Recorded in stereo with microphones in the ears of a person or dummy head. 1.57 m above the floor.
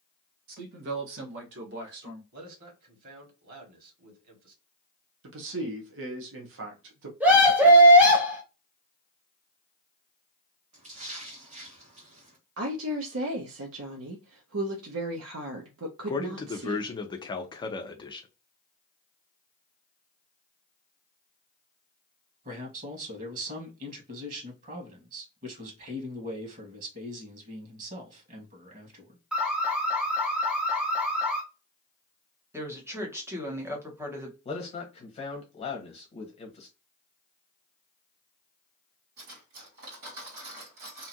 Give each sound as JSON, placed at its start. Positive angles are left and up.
{"t": 0.5, "sound": "a man speaking", "side_deg": -55, "distance_m": 1.0}
{"t": 2.3, "sound": "a man speaking", "side_deg": -50, "distance_m": 1.6}
{"t": 5.2, "sound": "a man speaking", "side_deg": -65, "distance_m": 0.9}
{"t": 7.2, "sound": "a scream", "side_deg": -10, "distance_m": 1.2}
{"t": 10.7, "sound": "a splash", "side_deg": -45, "distance_m": 1.1}
{"t": 12.6, "sound": "a woman speaking", "side_deg": -75, "distance_m": 0.6}
{"t": 16.1, "sound": "a man speaking", "side_deg": 25, "distance_m": 0.6}
{"t": 22.4, "sound": "a man speaking", "side_deg": -40, "distance_m": 1.4}
{"t": 29.3, "sound": "an alarm", "side_deg": -10, "distance_m": 0.5}
{"t": 32.5, "sound": "a woman speaking", "side_deg": -15, "distance_m": 1.0}
{"t": 34.5, "sound": "a man speaking", "side_deg": 35, "distance_m": 0.9}
{"t": 39.2, "sound": "cutlery clinking", "side_deg": -65, "distance_m": 2.0}